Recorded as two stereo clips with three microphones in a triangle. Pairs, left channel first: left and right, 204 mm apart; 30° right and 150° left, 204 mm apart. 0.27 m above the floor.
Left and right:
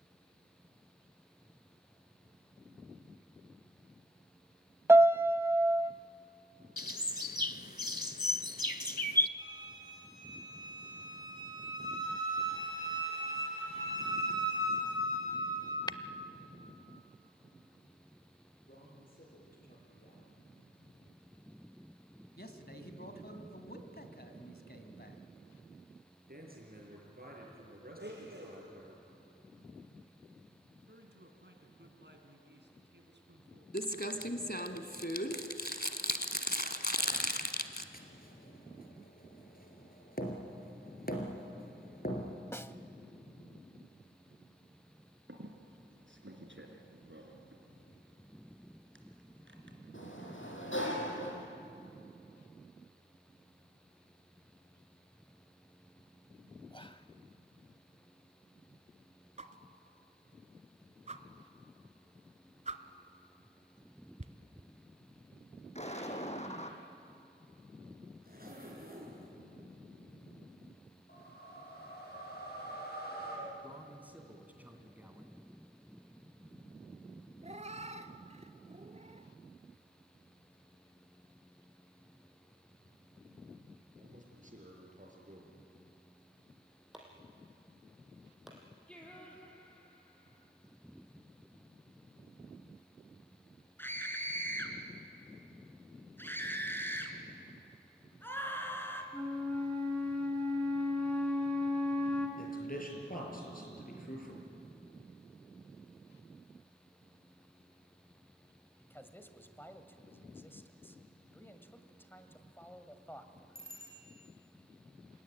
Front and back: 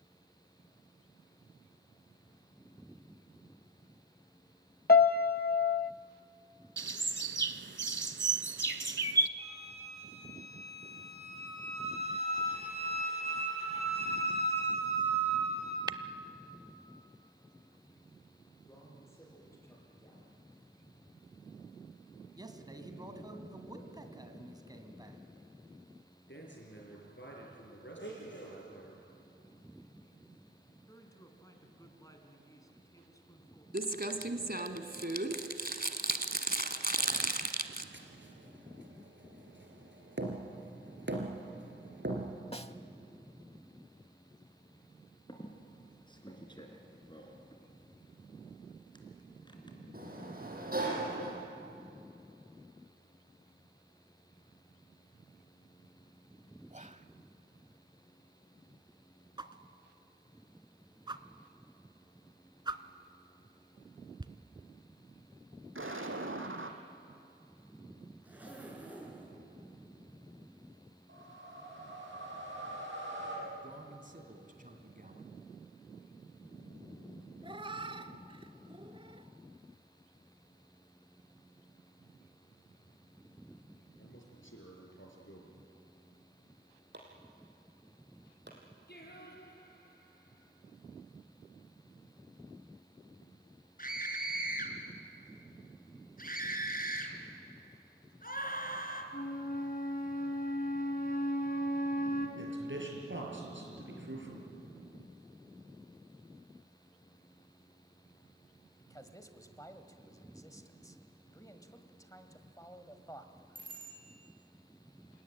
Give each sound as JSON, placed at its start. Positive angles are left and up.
{"t": 4.9, "sound": "a piano", "azimuth_deg": -15, "distance_m": 0.6}
{"t": 6.8, "sound": "a bird", "azimuth_deg": 125, "distance_m": 0.7}
{"t": 9.4, "sound": "a flute", "azimuth_deg": 90, "distance_m": 6.0}
{"t": 15.9, "sound": "tapping", "azimuth_deg": 120, "distance_m": 0.5}
{"t": 18.7, "sound": "a man speaking", "azimuth_deg": 45, "distance_m": 7.5}
{"t": 22.4, "sound": "a man speaking", "azimuth_deg": 85, "distance_m": 2.0}
{"t": 26.3, "sound": "a man speaking", "azimuth_deg": -50, "distance_m": 6.0}
{"t": 28.0, "sound": "a blender", "azimuth_deg": -55, "distance_m": 6.0}
{"t": 30.9, "sound": "a man speaking", "azimuth_deg": -100, "distance_m": 3.0}
{"t": 33.7, "sound": "crumpling", "azimuth_deg": 120, "distance_m": 1.3}
{"t": 37.9, "sound": "tapping", "azimuth_deg": 130, "distance_m": 2.5}
{"t": 42.5, "sound": "a snare drum", "azimuth_deg": 15, "distance_m": 0.6}
{"t": 45.3, "sound": "a squeak", "azimuth_deg": -95, "distance_m": 2.5}
{"t": 49.9, "sound": "a sliding door", "azimuth_deg": 105, "distance_m": 4.0}
{"t": 56.7, "sound": "whispering", "azimuth_deg": 135, "distance_m": 1.1}
{"t": 59.4, "sound": "a whoosh", "azimuth_deg": -140, "distance_m": 0.9}
{"t": 65.8, "sound": "an explosion", "azimuth_deg": 145, "distance_m": 2.0}
{"t": 68.2, "sound": "a zipper", "azimuth_deg": -125, "distance_m": 4.5}
{"t": 71.1, "sound": "a whoosh", "azimuth_deg": 130, "distance_m": 6.5}
{"t": 73.6, "sound": "a man speaking", "azimuth_deg": -170, "distance_m": 2.5}
{"t": 77.4, "sound": "a cat meowing", "azimuth_deg": -145, "distance_m": 0.8}
{"t": 84.0, "sound": "a man speaking", "azimuth_deg": -40, "distance_m": 5.0}
{"t": 86.9, "sound": "chopping", "azimuth_deg": 180, "distance_m": 4.0}
{"t": 88.9, "sound": "singing", "azimuth_deg": 5, "distance_m": 3.0}
{"t": 93.8, "sound": "a scream", "azimuth_deg": 10, "distance_m": 3.5}
{"t": 99.1, "sound": "a flute", "azimuth_deg": 10, "distance_m": 3.0}
{"t": 102.4, "sound": "a man speaking", "azimuth_deg": 135, "distance_m": 5.5}
{"t": 108.8, "sound": "a man speaking", "azimuth_deg": 25, "distance_m": 1.6}
{"t": 113.5, "sound": "a bicycle bell", "azimuth_deg": 85, "distance_m": 6.0}